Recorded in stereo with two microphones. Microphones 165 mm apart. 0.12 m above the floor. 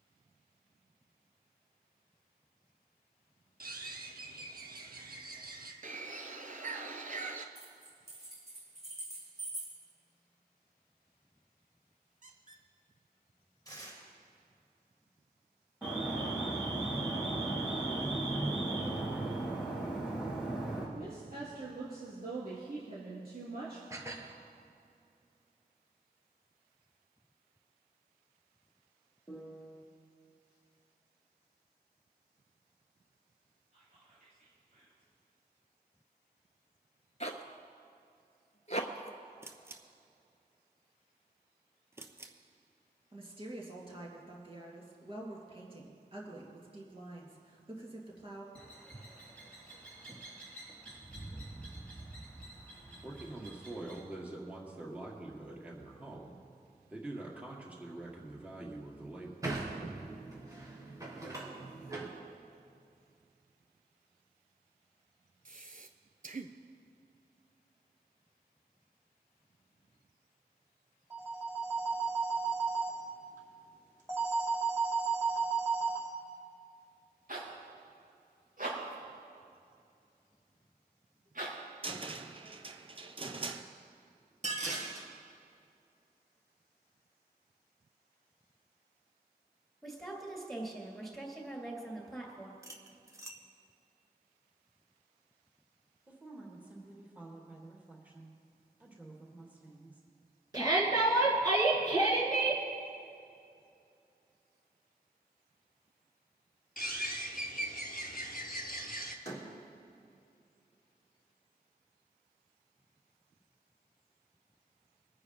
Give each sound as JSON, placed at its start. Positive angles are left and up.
{"t": 3.6, "sound": "a bird", "side_deg": -65, "distance_m": 1.0}
{"t": 5.8, "sound": "a bird", "side_deg": -55, "distance_m": 0.8}
{"t": 7.5, "sound": "keys jangling", "side_deg": -70, "distance_m": 5.5}
{"t": 12.2, "sound": "a squeak", "side_deg": -50, "distance_m": 1.0}
{"t": 13.7, "sound": "tearing paper", "side_deg": 20, "distance_m": 5.0}
{"t": 15.8, "sound": "an alarm", "side_deg": -5, "distance_m": 4.5}
{"t": 20.9, "sound": "a woman speaking", "side_deg": -65, "distance_m": 3.0}
{"t": 23.9, "sound": "dishes clattering", "side_deg": -20, "distance_m": 1.3}
{"t": 29.3, "sound": "a piano", "side_deg": 0, "distance_m": 1.7}
{"t": 33.7, "sound": "whispering", "side_deg": -55, "distance_m": 2.5}
{"t": 37.2, "sound": "a zipper", "side_deg": 45, "distance_m": 0.8}
{"t": 39.4, "sound": "a camera shutter", "side_deg": -15, "distance_m": 0.9}
{"t": 43.1, "sound": "a woman speaking", "side_deg": -35, "distance_m": 2.5}
{"t": 48.5, "sound": "a bird", "side_deg": 10, "distance_m": 2.5}
{"t": 53.0, "sound": "a man speaking", "side_deg": -10, "distance_m": 2.0}
{"t": 59.4, "sound": "a sliding door", "side_deg": -20, "distance_m": 3.0}
{"t": 65.5, "sound": "breathing", "side_deg": -55, "distance_m": 0.7}
{"t": 71.1, "sound": "a phone ringing", "side_deg": -15, "distance_m": 2.5}
{"t": 77.3, "sound": "a zipper", "side_deg": -55, "distance_m": 3.5}
{"t": 81.8, "sound": "a cupboard door", "side_deg": -35, "distance_m": 0.8}
{"t": 84.4, "sound": "dishes clattering", "side_deg": -45, "distance_m": 1.9}
{"t": 89.8, "sound": "a woman speaking", "side_deg": 0, "distance_m": 2.5}
{"t": 92.6, "sound": "cutlery clinking", "side_deg": -20, "distance_m": 0.8}
{"t": 96.1, "sound": "a woman speaking", "side_deg": -10, "distance_m": 3.0}
{"t": 100.5, "sound": "a shout", "side_deg": -25, "distance_m": 1.7}
{"t": 106.8, "sound": "a bird", "side_deg": 60, "distance_m": 1.0}
{"t": 109.2, "sound": "a door slam", "side_deg": 20, "distance_m": 4.0}